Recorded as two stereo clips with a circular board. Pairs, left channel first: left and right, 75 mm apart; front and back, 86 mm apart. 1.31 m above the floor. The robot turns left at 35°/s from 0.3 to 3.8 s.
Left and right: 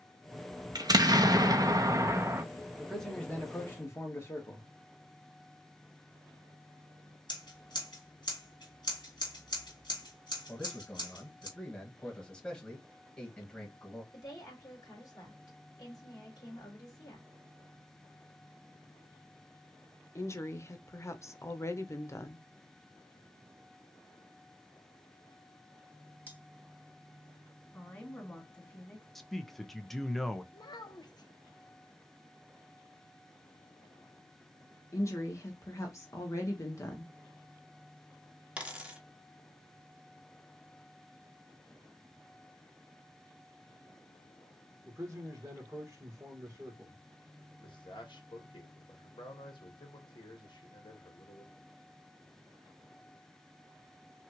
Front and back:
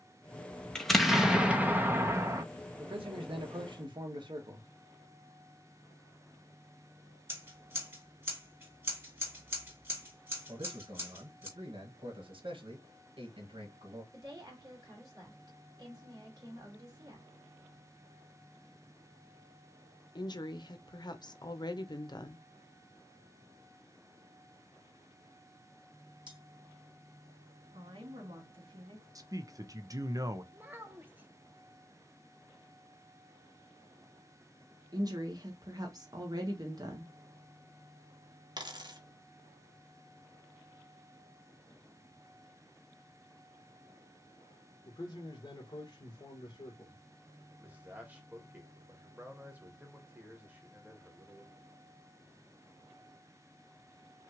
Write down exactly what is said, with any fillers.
The visitors then approached and formed a circle. While this was going on, the three men, Porthos especially, ate and drank galore. The day after Lucullus left, Antonia came over to see us. Injury had perhaps already been done. I'm, remarked the Phoenix. Speak that you do know. Injury had perhaps already been done. The prisoners then approached and formed a circle. Missus Ashe spoke gaily, but her brown eyes were dim with tears as she ended her little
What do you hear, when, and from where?
0.8 s an explosion: 80° right, 0.8 m; by 2.4 s 140° right, 0.8 m
2.8 s a man speaking: 175° right, 1.5 m; by 4.7 s 150° left, 1.5 m
7.3 s scissors: 115° left, 2.5 m
10.5 s a man speaking: 170° left, 1.6 m
14.1 s a woman speaking: 135° left, 3 m
20.1 s a woman speaking: 35° left, 0.7 m
26.3 s cutlery clinking: 155° left, 2 m
27.7 s a woman speaking: 165° left, 2 m
29.1 s a man speaking: 175° left, 0.7 m
30.5 s a child speaking: 110° left, 0.9 m
34.9 s a woman speaking: 140° left, 0.9 m
38.6 s a dropped coin: 165° right, 1.0 m
44.9 s a man speaking: 40° right, 1.7 m
47.6 s a man speaking: 110° left, 1.4 m